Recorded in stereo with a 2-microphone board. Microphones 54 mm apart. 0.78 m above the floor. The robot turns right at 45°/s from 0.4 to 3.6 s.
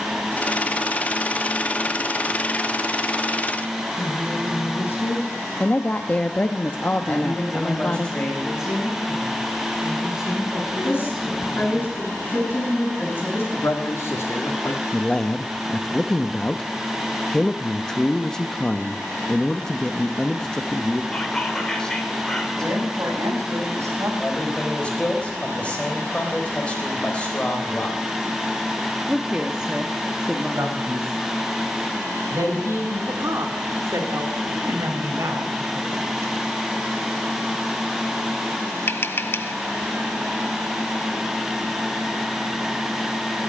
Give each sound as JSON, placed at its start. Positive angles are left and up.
{"t": 4.0, "sound": "a woman speaking", "side_deg": 45, "distance_m": 7.5}
{"t": 5.6, "sound": "a woman speaking", "side_deg": 30, "distance_m": 0.8}
{"t": 7.1, "sound": "a man speaking", "side_deg": 20, "distance_m": 5.0}
{"t": 8.4, "sound": "a woman speaking", "side_deg": -5, "distance_m": 9.5}
{"t": 10.8, "sound": "a woman speaking", "side_deg": 40, "distance_m": 9.0}
{"t": 13.5, "sound": "a man speaking", "side_deg": 50, "distance_m": 2.0}
{"t": 14.9, "sound": "a man speaking", "side_deg": 15, "distance_m": 0.7}
{"t": 21.1, "sound": "whispering", "side_deg": 15, "distance_m": 3.0}
{"t": 22.5, "sound": "a woman speaking", "side_deg": -65, "distance_m": 4.5}
{"t": 24.2, "sound": "a man speaking", "side_deg": 25, "distance_m": 4.0}
{"t": 29.1, "sound": "a woman speaking", "side_deg": -15, "distance_m": 0.9}
{"t": 30.6, "sound": "a man speaking", "side_deg": -60, "distance_m": 5.5}
{"t": 33.1, "sound": "a woman speaking", "side_deg": -70, "distance_m": 1.9}
{"t": 34.5, "sound": "a woman speaking", "side_deg": -75, "distance_m": 4.0}
{"t": 38.9, "sound": "tapping", "side_deg": 45, "distance_m": 0.5}